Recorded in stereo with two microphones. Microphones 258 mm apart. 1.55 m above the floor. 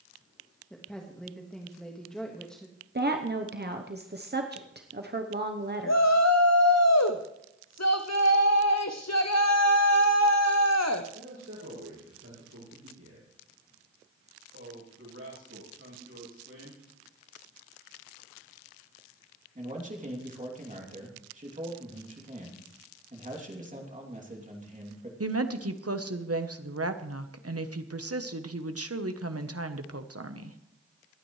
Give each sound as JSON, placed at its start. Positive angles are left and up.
{"t": 0.7, "sound": "a woman speaking", "side_deg": 5, "distance_m": 1.5}
{"t": 3.0, "sound": "a woman speaking", "side_deg": -40, "distance_m": 0.9}
{"t": 5.9, "sound": "a shout", "side_deg": 85, "distance_m": 0.9}
{"t": 11.1, "sound": "a man speaking", "side_deg": -85, "distance_m": 6.5}
{"t": 14.5, "sound": "a man speaking", "side_deg": -55, "distance_m": 9.5}
{"t": 19.6, "sound": "a man speaking", "side_deg": -30, "distance_m": 3.0}
{"t": 25.2, "sound": "a woman speaking", "side_deg": -65, "distance_m": 1.1}